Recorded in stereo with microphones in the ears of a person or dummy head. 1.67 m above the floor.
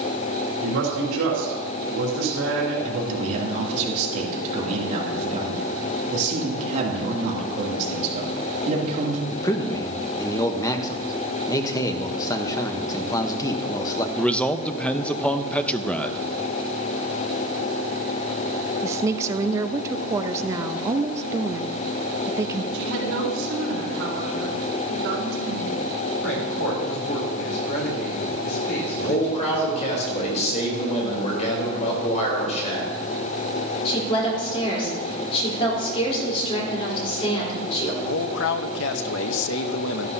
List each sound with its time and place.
0.6 s a man speaking: 80° right, 2.5 m
2.9 s a man speaking: 40° right (ahead or behind), 2.5 m
9.3 s a man speaking: 20° left (ahead or behind), 0.9 m
14.2 s a man speaking: 5° left (ahead or behind), 0.6 m
18.8 s a woman speaking: 15° right (ahead or behind), 0.5 m
22.7 s a woman speaking: 75° right (ahead or behind), 4 m
26.2 s a woman speaking: 85° left, 3 m
29.0 s a man speaking: 40° left (ahead or behind), 3.5 m
33.9 s a woman speaking: 35° left (ahead or behind), 3.5 m
38.0 s a man speaking: 75° left (ahead or behind), 0.8 m